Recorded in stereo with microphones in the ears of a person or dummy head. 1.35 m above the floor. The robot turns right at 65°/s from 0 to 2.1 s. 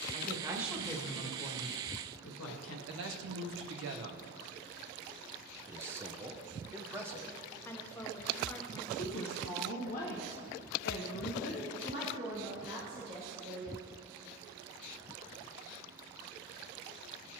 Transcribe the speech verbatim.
I think I shall take them on the corner. Goodbye, Kent, and as we move together. It's simple, impressive. And for it was all white. Everything. My door would not suggest very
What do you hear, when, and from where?
0.1 s a woman speaking: 45° right, 1.4 m; by 2.8 s 85° left, 1.4 m
2.9 s a man speaking: 65° right (ahead or behind), 1.1 m
5.7 s a man speaking: 15° right (ahead or behind), 0.6 m
7.7 s a woman speaking: 15° left (ahead or behind), 0.9 m
9.0 s a woman speaking: 60° left (ahead or behind), 1.1 m
11.8 s a woman speaking: 40° right (ahead or behind), 3 m